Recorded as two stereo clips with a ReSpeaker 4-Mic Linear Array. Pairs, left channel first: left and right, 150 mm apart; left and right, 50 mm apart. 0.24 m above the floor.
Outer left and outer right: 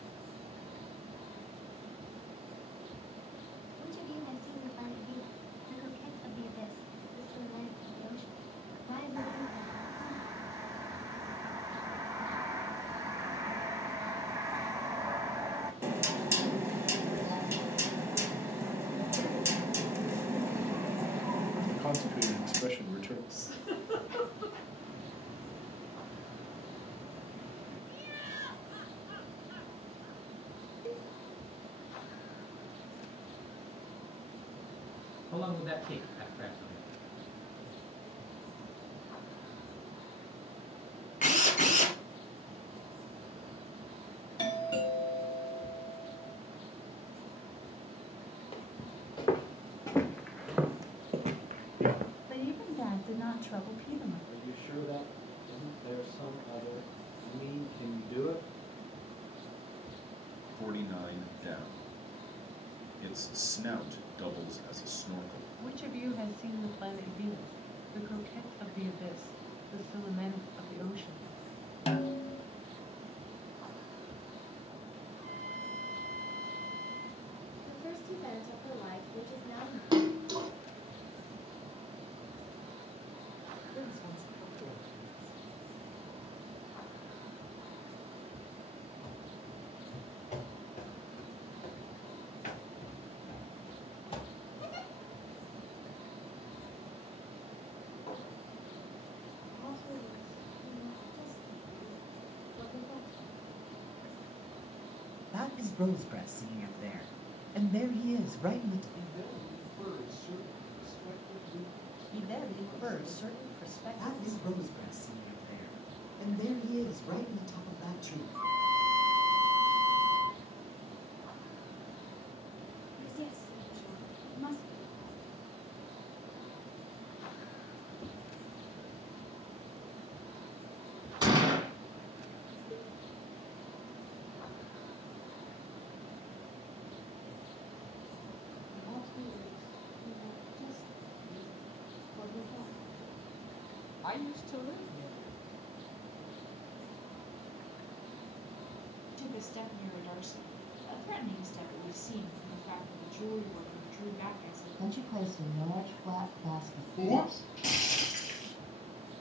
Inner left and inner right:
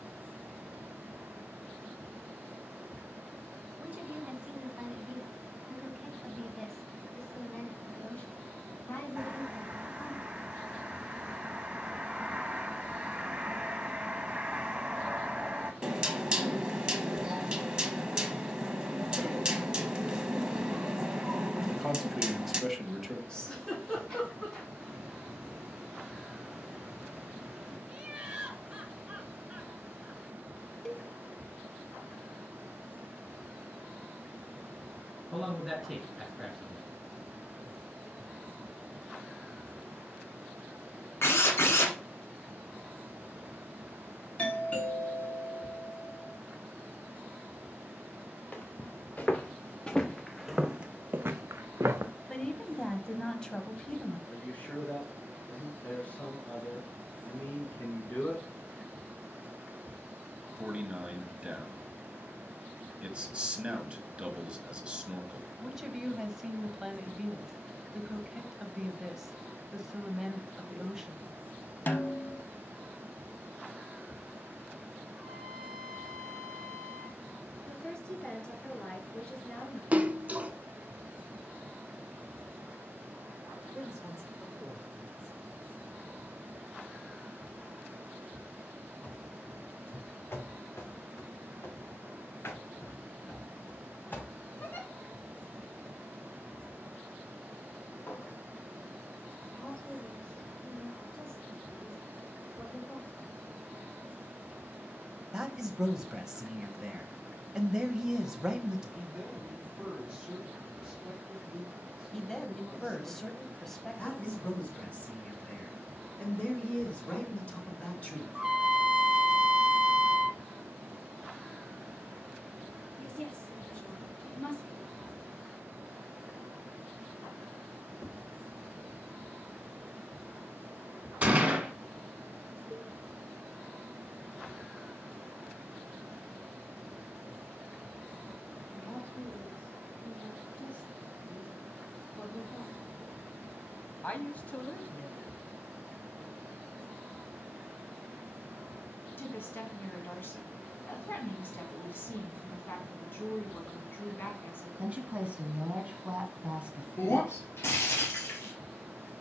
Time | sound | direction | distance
3.8 | a woman speaking | 35° right (ahead or behind) | 2.5 m
9.2 | a bird | 25° right (ahead or behind) | 0.8 m
15.8 | knocking | 20° right (ahead or behind) | 1.0 m
21.6 | a man speaking | 5° right (ahead or behind) | 1.5 m
23.3 | a giggle | 20° left (ahead or behind) | 5.5 m
24.8 | a hiss | 15° right (ahead or behind) | 4 m
27.9 | laughter | 20° right (ahead or behind) | 1.3 m
30.9 | a cowbell | 15° left (ahead or behind) | 0.7 m
35.3 | a man speaking | 10° right (ahead or behind) | 2.5 m
41.2 | a drill | 65° left (ahead or behind) | 1.6 m
44.4 | a doorbell | 30° left (ahead or behind) | 3 m
48.5 | footsteps | 40° left (ahead or behind) | 2 m
52.3 | a woman speaking | 15° left (ahead or behind) | 1.2 m
54.3 | a man speaking | 40° left (ahead or behind) | 2.5 m
60.6 | a man speaking | 25° right (ahead or behind) | 1.3 m
65.6 | a woman speaking | 10° right (ahead or behind) | 1.2 m
71.9 | a snare drum | 45° left (ahead or behind) | 0.9 m
75.1 | a trumpet | 5° left (ahead or behind) | 6.5 m
77.7 | a woman speaking | 25° left (ahead or behind) | 3 m
79.9 | a splash | 35° right (ahead or behind) | 0.6 m
83.7 | a woman speaking | 10° right (ahead or behind) | 6 m
89.0 | running footsteps | 35° left (ahead or behind) | 3 m
94.6 | a giggle | 45° left (ahead or behind) | 1.5 m
98.1 | a clink | 45° left (ahead or behind) | 1.9 m
99.5 | a woman speaking | 20° left (ahead or behind) | 5.5 m
105.3 | a man speaking | 15° right (ahead or behind) | 0.9 m
109.0 | a man speaking | 5° right (ahead or behind) | 1.8 m
112.1 | a man speaking | 10° left (ahead or behind) | 1.0 m
114.0 | a man speaking | 30° left (ahead or behind) | 3 m
118.3 | a trumpet | 20° right (ahead or behind) | 0.5 m
123.0 | a woman speaking | 30° left (ahead or behind) | 4.5 m
128.0 | tapping | 10° left (ahead or behind) | 5 m
131.2 | a gunshot | 30° right (ahead or behind) | 2 m
132.7 | a cowbell | centre (ahead or behind) | 6 m
138.7 | a woman speaking | 30° left (ahead or behind) | 2.5 m
144.0 | a woman speaking | 35° left (ahead or behind) | 1.1 m
149.1 | a woman speaking | 50° left (ahead or behind) | 2 m
154.8 | a woman speaking | 30° right (ahead or behind) | 1.6 m
157.0 | breaking glass | 70° left (ahead or behind) | 2.5 m